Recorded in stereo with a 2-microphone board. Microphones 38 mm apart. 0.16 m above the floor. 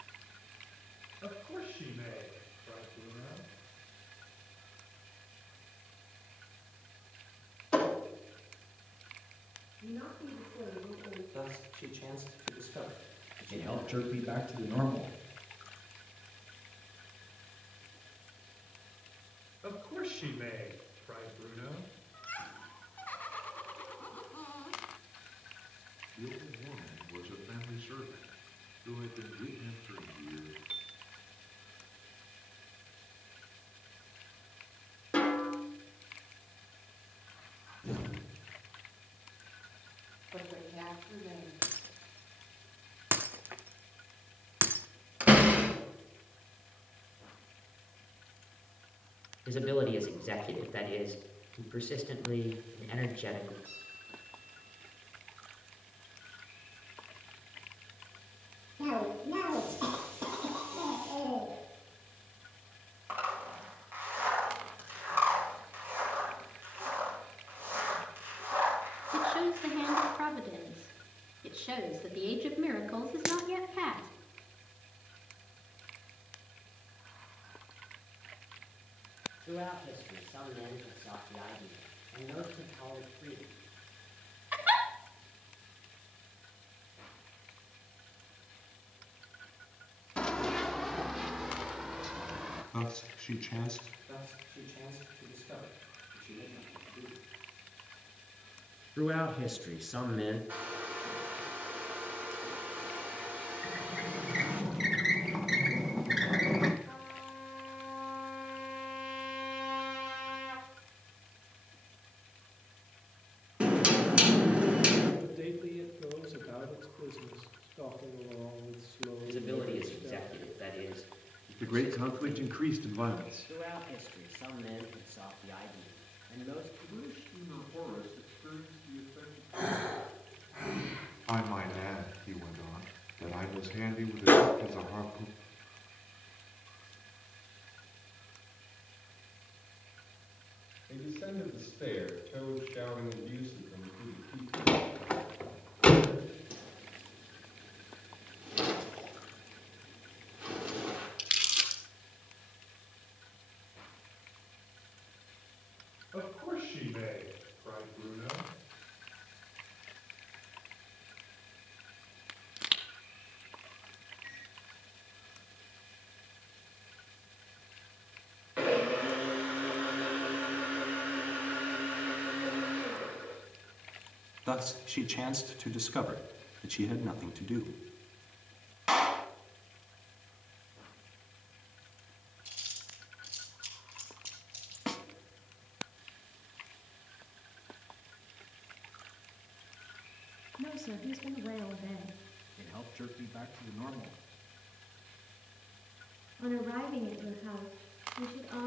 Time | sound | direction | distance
1.2 | a man speaking | 55° right (ahead or behind) | 3 m
7.7 | a thud | 20° left (ahead or behind) | 3 m
9.8 | a woman speaking | 30° right (ahead or behind) | 5.5 m
11.3 | a man speaking | 75° right (ahead or behind) | 4.5 m
13.5 | a man speaking | 30° right (ahead or behind) | 3.5 m
19.6 | a man speaking | 35° right (ahead or behind) | 3 m
22.1 | laughter | 50° left (ahead or behind) | 1.8 m
26.1 | a man speaking | 40° right (ahead or behind) | 2.5 m
30.7 | a piano | 40° right (ahead or behind) | 0.8 m
35.1 | a snare drum | 25° left (ahead or behind) | 2.5 m
37.8 | an explosion | 20° left (ahead or behind) | 4 m
40.3 | a woman speaking | 60° right (ahead or behind) | 5.5 m
41.6 | breaking glass | 65° right (ahead or behind) | 0.6 m
45.2 | a door slam | 45° right (ahead or behind) | 2.0 m
49.5 | a man speaking | 30° left (ahead or behind) | 2.5 m
53.6 | a bell | 55° right (ahead or behind) | 7 m
58.8 | a cough | 70° right (ahead or behind) | 5.5 m
63.1 | a zipper | 70° right (ahead or behind) | 3.5 m
69.1 | a woman speaking | 30° right (ahead or behind) | 1.8 m
73.2 | a dropped coin | 15° right (ahead or behind) | 0.5 m
79.5 | a man speaking | 50° right (ahead or behind) | 4.5 m
84.5 | a giggle | 50° right (ahead or behind) | 1.3 m
90.2 | running footsteps | 25° left (ahead or behind) | 0.5 m
92.7 | a man speaking | 25° left (ahead or behind) | 1.4 m
94.1 | a man speaking | 75° right (ahead or behind) | 6 m
99.0 | a man speaking | 5° right (ahead or behind) | 2 m
100.5 | a hair dryer | 50° right (ahead or behind) | 2.5 m
103.6 | a squeak | 10° right (ahead or behind) | 0.9 m
106.9 | a trumpet | 15° right (ahead or behind) | 5.5 m
113.6 | knocking | 30° right (ahead or behind) | 1.7 m
115.2 | a man speaking | 15° right (ahead or behind) | 2.5 m
119.2 | a man speaking | 10° left (ahead or behind) | 3.5 m
121.6 | a man speaking | 40° right (ahead or behind) | 1.7 m
123.5 | a man speaking | 60° right (ahead or behind) | 2.5 m
126.8 | a man speaking | 15° right (ahead or behind) | 6.5 m
129.5 | a gasp | 35° right (ahead or behind) | 4 m
131.3 | a man speaking | 15° left (ahead or behind) | 1.4 m
134.3 | a gunshot | 55° left (ahead or behind) | 1.0 m
140.9 | a man speaking | 30° left (ahead or behind) | 5 m
144.5 | a door slam | 30° left (ahead or behind) | 0.9 m
146.5 | a whoosh | 45° right (ahead or behind) | 3 m
151.2 | crumpling | 25° right (ahead or behind) | 1.4 m
156.1 | a man speaking | 65° right (ahead or behind) | 5 m
162.3 | a pop | 20° right (ahead or behind) | 0.9 m
164.2 | a microwave | 60° right (ahead or behind) | 3 m
168.6 | a blender | 45° right (ahead or behind) | 6.5 m
174.5 | a man speaking | 15° right (ahead or behind) | 1.1 m
178.9 | a clap | 15° right (ahead or behind) | 0.8 m
182.4 | chewing | 55° right (ahead or behind) | 3 m
184.9 | a snare drum | 5° left (ahead or behind) | 0.7 m
190.6 | a woman speaking | 5° right (ahead or behind) | 2 m
192.6 | a man speaking | 15° right (ahead or behind) | 1.2 m
196.4 | a woman speaking | 60° right (ahead or behind) | 3 m